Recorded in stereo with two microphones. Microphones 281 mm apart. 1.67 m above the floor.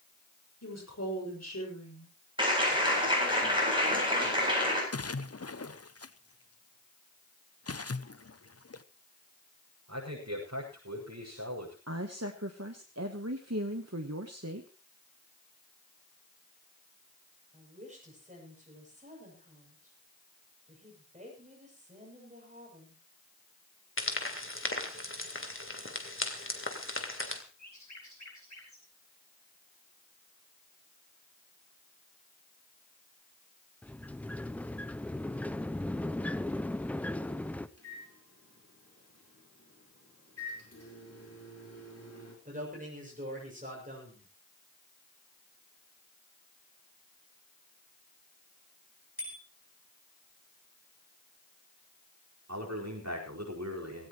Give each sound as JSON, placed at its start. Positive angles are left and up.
{"t": 0.6, "sound": "a woman speaking", "side_deg": 65, "distance_m": 7.0}
{"t": 2.4, "sound": "a clap", "side_deg": -15, "distance_m": 8.5}
{"t": 4.9, "sound": "a splash", "side_deg": 60, "distance_m": 0.7}
{"t": 9.9, "sound": "a man speaking", "side_deg": -70, "distance_m": 7.0}
{"t": 11.9, "sound": "a woman speaking", "side_deg": -65, "distance_m": 1.2}
{"t": 17.5, "sound": "a woman speaking", "side_deg": -25, "distance_m": 8.0}
{"t": 24.0, "sound": "frying", "side_deg": 45, "distance_m": 2.0}
{"t": 27.6, "sound": "a bird", "side_deg": 85, "distance_m": 9.0}
{"t": 33.8, "sound": "a sliding door", "side_deg": 5, "distance_m": 0.7}
{"t": 37.8, "sound": "a microwave", "side_deg": 60, "distance_m": 5.0}
{"t": 42.5, "sound": "a man speaking", "side_deg": -30, "distance_m": 6.5}
{"t": 49.2, "sound": "a bicycle bell", "side_deg": -45, "distance_m": 5.5}
{"t": 52.5, "sound": "a man speaking", "side_deg": -70, "distance_m": 5.0}